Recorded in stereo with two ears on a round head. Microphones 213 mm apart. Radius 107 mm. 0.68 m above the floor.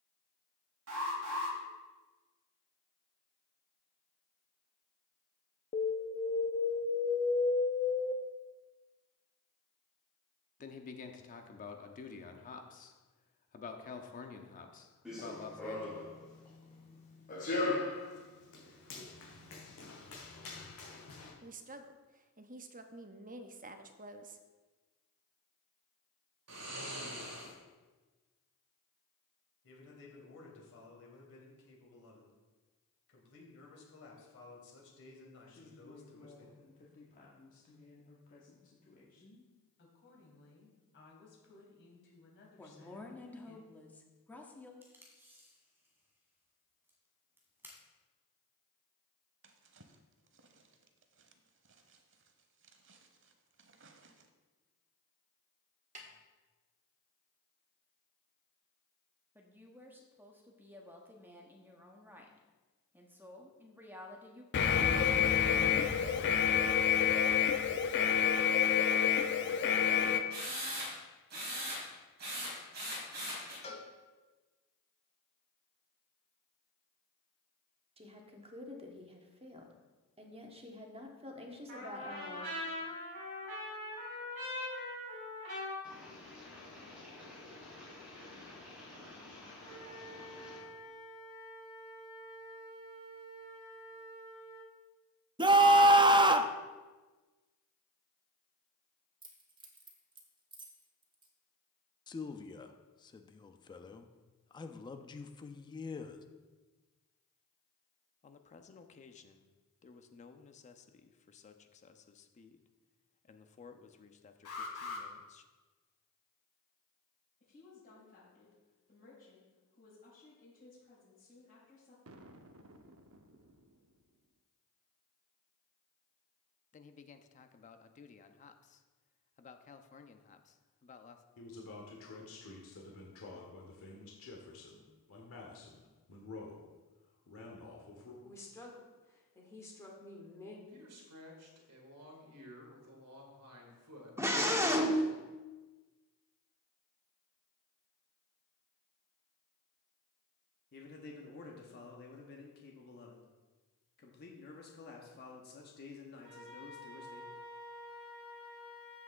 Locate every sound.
0.9 s an alarm: 55° right (ahead or behind), 4.5 m
5.7 s an alarm: 30° left (ahead or behind), 0.9 m
10.6 s a man speaking: 35° left (ahead or behind), 1.0 m
15.1 s running footsteps: 5° right (ahead or behind), 3 m; by 21.3 s 70° left (ahead or behind), 4.5 m
21.4 s a woman speaking: 35° right (ahead or behind), 0.8 m
26.5 s snoring: 70° right (ahead or behind), 3 m
29.6 s a man speaking: 60° left (ahead or behind), 3.5 m
35.5 s a woman speaking: 35° left (ahead or behind), 1.5 m
39.8 s a woman speaking: 50° left (ahead or behind), 3.5 m
42.6 s a woman speaking: 5° left (ahead or behind), 1.5 m
44.8 s tape being pulled: 10° right (ahead or behind), 2.0 m
49.4 s a drawer: 50° right (ahead or behind), 0.8 m
56.0 s a snare drum: 30° right (ahead or behind), 1.6 m
59.4 s a woman speaking: 10° right (ahead or behind), 1.2 m
64.5 s an alarm: 50° left (ahead or behind), 0.8 m
70.3 s a drill: 40° right (ahead or behind), 5.5 m
73.6 s a cowbell: 30° left (ahead or behind), 1.6 m
78.0 s a woman speaking: 25° right (ahead or behind), 1.5 m
81.7 s a trumpet: 60° right (ahead or behind), 5.5 m
85.8 s boiling: 5° right (ahead or behind), 4 m
89.6 s a flute: 75° left (ahead or behind), 3 m
95.4 s a scream: 20° right (ahead or behind), 0.6 m
99.2 s keys jangling: 20° right (ahead or behind), 1.5 m
102.1 s a man speaking: 20° left (ahead or behind), 0.7 m
108.2 s a man speaking: 30° left (ahead or behind), 0.8 m
114.5 s an alarm: 70° left (ahead or behind), 5 m
117.4 s a woman speaking: 40° left (ahead or behind), 4.5 m
122.1 s an explosion: 60° right (ahead or behind), 0.7 m
126.7 s a man speaking: 30° left (ahead or behind), 0.7 m
131.4 s a man speaking: 65° left (ahead or behind), 1.6 m
138.2 s a woman speaking: 10° left (ahead or behind), 1.9 m
140.7 s a man speaking: 70° right (ahead or behind), 2.5 m
144.2 s a scream: 10° right (ahead or behind), 1.4 m
150.7 s a man speaking: 45° left (ahead or behind), 1.3 m
156.2 s a flute: 50° right (ahead or behind), 5.5 m